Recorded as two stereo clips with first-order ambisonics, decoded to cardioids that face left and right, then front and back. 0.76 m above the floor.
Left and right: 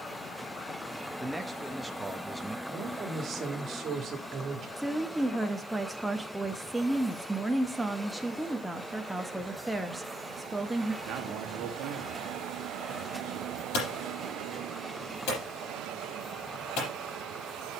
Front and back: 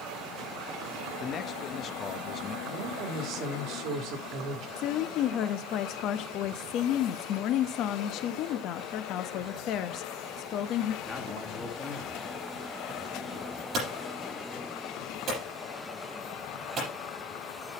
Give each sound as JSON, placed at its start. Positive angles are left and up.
{"t": 1.2, "sound": "a man speaking", "azimuth_deg": -5, "distance_m": 0.6}
{"t": 2.7, "sound": "a woman speaking", "azimuth_deg": -150, "distance_m": 1.6}
{"t": 4.8, "sound": "a woman speaking", "azimuth_deg": -5, "distance_m": 0.7}
{"t": 11.0, "sound": "a man speaking", "azimuth_deg": -75, "distance_m": 1.4}
{"t": 13.7, "sound": "hammering", "azimuth_deg": 120, "distance_m": 6.0}